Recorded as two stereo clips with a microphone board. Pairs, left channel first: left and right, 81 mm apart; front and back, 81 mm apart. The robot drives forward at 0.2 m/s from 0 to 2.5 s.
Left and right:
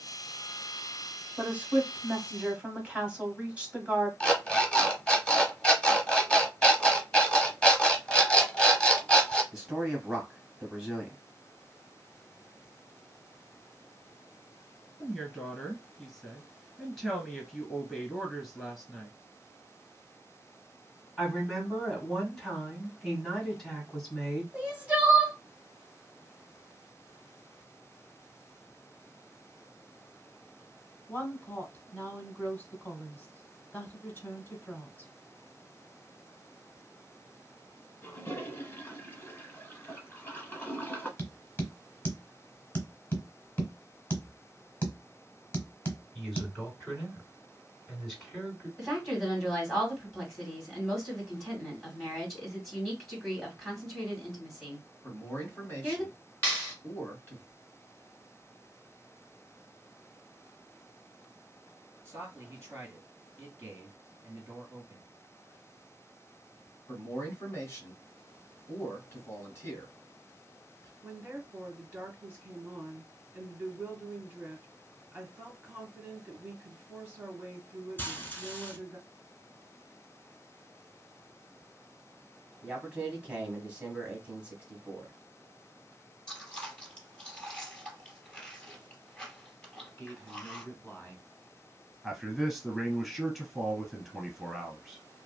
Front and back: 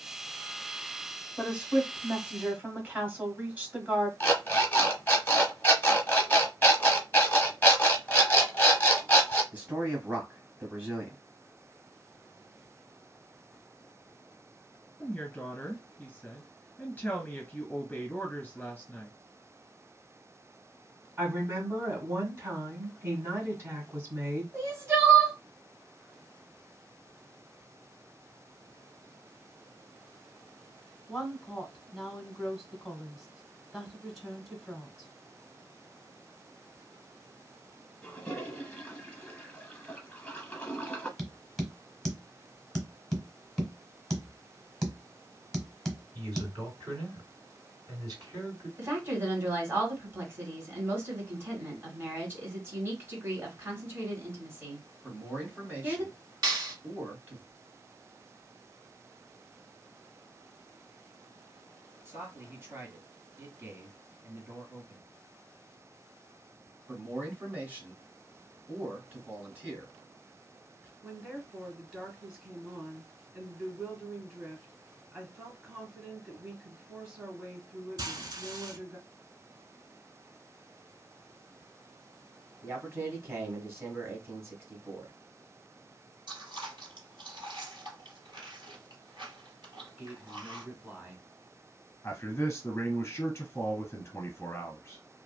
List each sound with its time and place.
1.4 s a woman speaking: 115° right, 1.0 m; by 4.1 s 140° right, 1.0 m
4.2 s an alarm clock: 30° left, 0.8 m
9.5 s a man speaking: 170° right, 1.1 m
15.0 s a woman speaking: 10° left, 1.6 m
21.2 s a woman speaking: 170° left, 1.5 m
24.5 s crying: 150° right, 1.0 m
31.1 s a woman speaking: 95° left, 1.1 m
38.0 s a toilet flushing: 60° left, 1.0 m
41.2 s tapping: 80° left, 1.0 m
46.1 s a man speaking: 175° left, 2.5 m
48.8 s a woman speaking: 175° left, 1.8 m
55.0 s a man speaking: 130° left, 1.7 m
56.4 s a clap: 155° left, 2.0 m
62.0 s a man speaking: 140° right, 2 m
66.9 s a man speaking: 125° left, 1.4 m
71.0 s a woman speaking: 125° right, 1.3 m
78.0 s frying: 150° left, 0.6 m
82.6 s a man speaking: 155° right, 1.2 m
86.3 s chewing: 170° left, 2.5 m
89.9 s a man speaking: 145° left, 1.2 m
92.0 s a man speaking: 5° right, 1.1 m